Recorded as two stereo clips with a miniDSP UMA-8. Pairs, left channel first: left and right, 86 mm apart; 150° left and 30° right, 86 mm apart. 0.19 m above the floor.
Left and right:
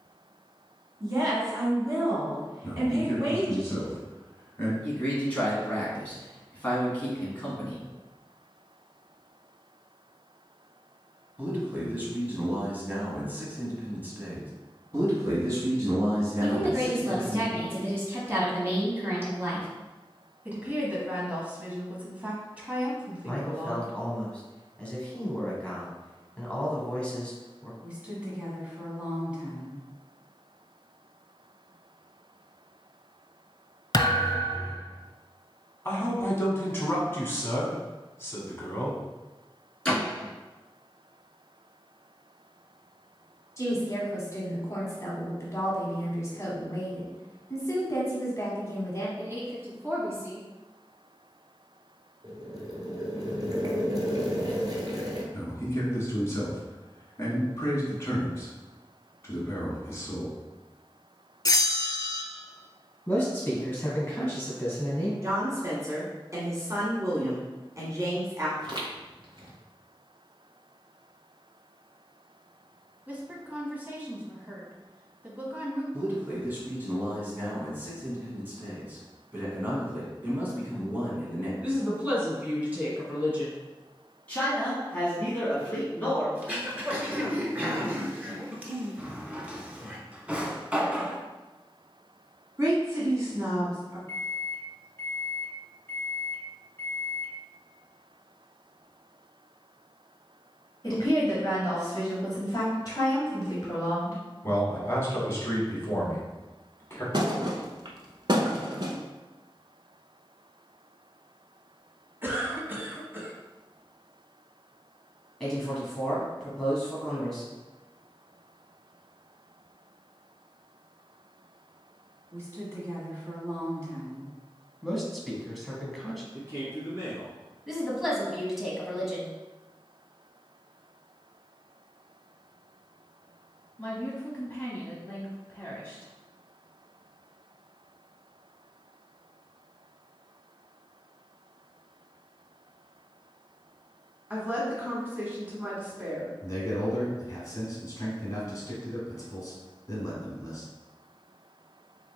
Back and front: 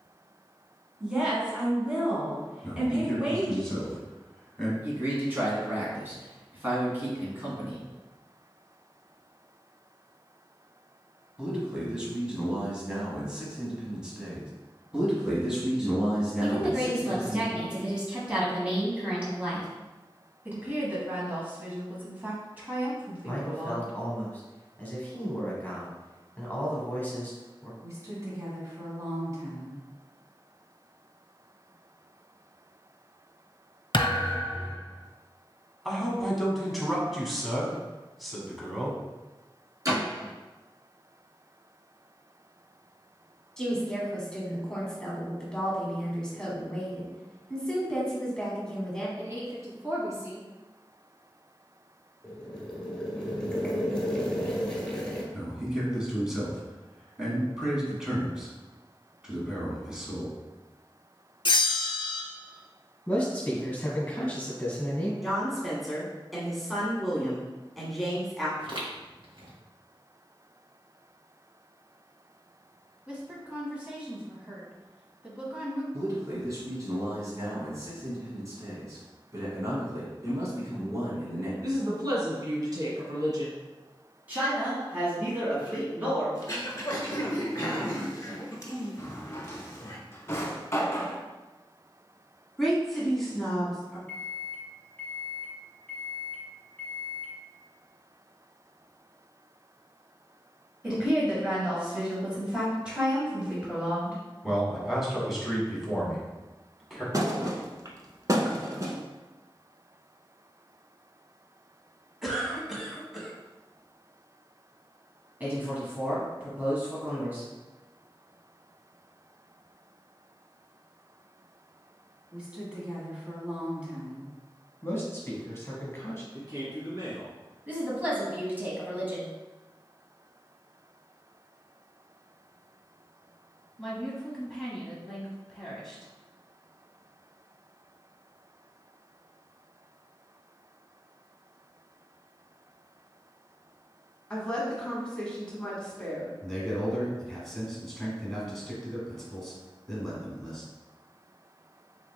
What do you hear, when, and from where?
1.0 s a woman speaking: 105° right, 1.9 m
2.6 s a man speaking: 75° left, 1.7 m
4.8 s a man speaking: 25° left, 1.6 m
11.4 s a man speaking: 90° right, 1.1 m
14.9 s a man speaking: 100° right, 1.3 m
16.4 s a woman speaking: 85° right, 1.2 m
20.4 s a woman speaking: 55° right, 1.1 m
23.2 s a man speaking: 140° left, 1.1 m
27.8 s a woman speaking: 25° right, 1.6 m
33.9 s a thud: 125° left, 0.7 m
35.9 s a man speaking: 60° left, 1.1 m
39.9 s a door slam: 10° left, 2.0 m
43.6 s a woman speaking: 75° left, 1.2 m
49.2 s a woman speaking: 50° right, 1.8 m
52.2 s boiling: 130° right, 1.3 m
55.3 s a man speaking: 50° left, 1.5 m
61.5 s a bell: 135° left, 0.5 m
63.1 s a man speaking: 110° left, 1.7 m
65.2 s a woman speaking: 120° right, 1.4 m
68.6 s footsteps: 55° right, 1.8 m
73.1 s a woman speaking: 75° right, 1.0 m
75.9 s a man speaking: 35° right, 1.6 m
81.6 s a woman speaking: 20° right, 1.5 m
84.3 s a man speaking: 25° left, 1.9 m
86.3 s throat clearing: 160° right, 0.8 m
89.0 s a drawer: 160° right, 0.6 m
92.6 s a woman speaking: 120° right, 1.2 m
94.1 s a microwave: 90° left, 0.8 m
100.8 s a woman speaking: 45° left, 1.9 m
104.4 s a man speaking: 55° left, 1.6 m
107.1 s a thud: 75° right, 0.7 m
112.2 s a cough: 120° right, 1.1 m
115.4 s a man speaking: 15° left, 1.2 m
122.3 s a woman speaking: 95° right, 1.5 m
124.8 s a man speaking: straight behind, 1.1 m
126.3 s a man speaking: 45° right, 2.0 m
127.7 s a woman speaking: 10° right, 1.1 m
133.8 s a woman speaking: 70° left, 1.0 m
144.3 s a woman speaking: 140° right, 1.3 m
146.4 s a man speaking: 65° left, 1.8 m